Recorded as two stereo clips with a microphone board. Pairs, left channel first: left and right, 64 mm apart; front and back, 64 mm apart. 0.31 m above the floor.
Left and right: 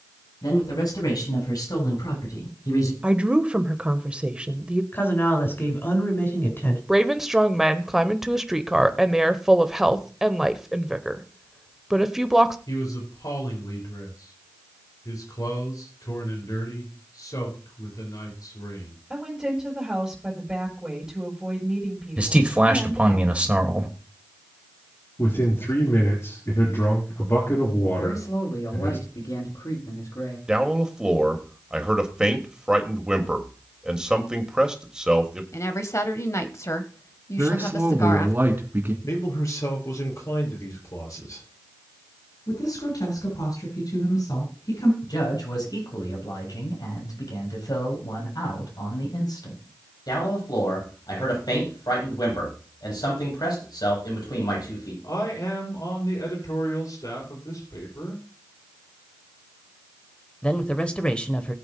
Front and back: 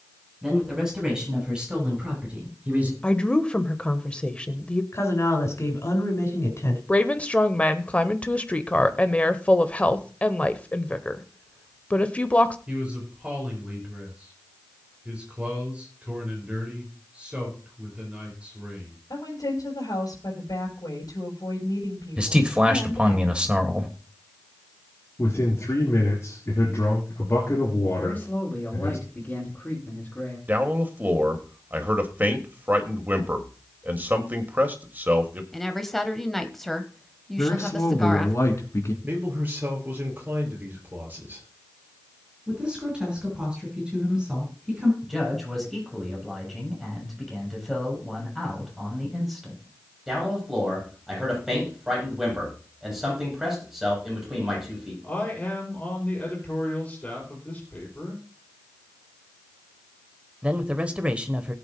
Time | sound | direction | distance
0.4 | a man speaking | 100° left | 7.5 m
3.0 | a woman speaking | 45° right | 1.1 m
4.9 | a woman speaking | 35° left | 4 m
6.9 | a woman speaking | 15° right | 0.9 m
12.7 | a man speaking | 110° left | 5.5 m
19.1 | a woman speaking | 10° right | 6 m
22.2 | a man speaking | 130° right | 1.4 m
25.2 | a man speaking | 45° left | 3.5 m
28.0 | a man speaking | 70° left | 6 m
30.5 | a man speaking | 160° right | 1.6 m
35.5 | a woman speaking | 85° left | 1.3 m
37.4 | a man speaking | 35° right | 3 m
39.0 | a man speaking | 120° left | 5.5 m
42.5 | a woman speaking | 105° left | 6.5 m
45.0 | a man speaking | 90° left | 8 m
50.1 | a man speaking | 95° left | 9.5 m
55.0 | a man speaking | 65° left | 6.5 m
60.4 | a man speaking | 140° left | 0.9 m